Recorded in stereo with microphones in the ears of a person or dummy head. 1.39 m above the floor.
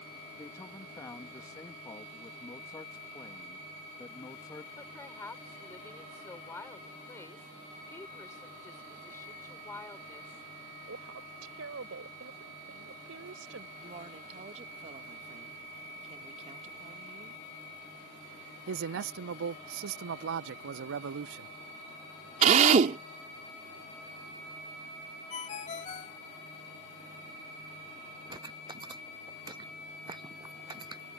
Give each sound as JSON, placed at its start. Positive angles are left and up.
{"t": 0.4, "sound": "a man speaking", "side_deg": 20}
{"t": 4.8, "sound": "a woman speaking", "side_deg": 15}
{"t": 10.9, "sound": "a woman speaking", "side_deg": -90}
{"t": 13.8, "sound": "a woman speaking", "side_deg": -40}
{"t": 18.7, "sound": "a man speaking", "side_deg": -75}
{"t": 22.4, "sound": "a drill", "side_deg": -40}
{"t": 25.3, "sound": "a ringtone", "side_deg": 40}
{"t": 28.3, "sound": "a pop", "side_deg": -25}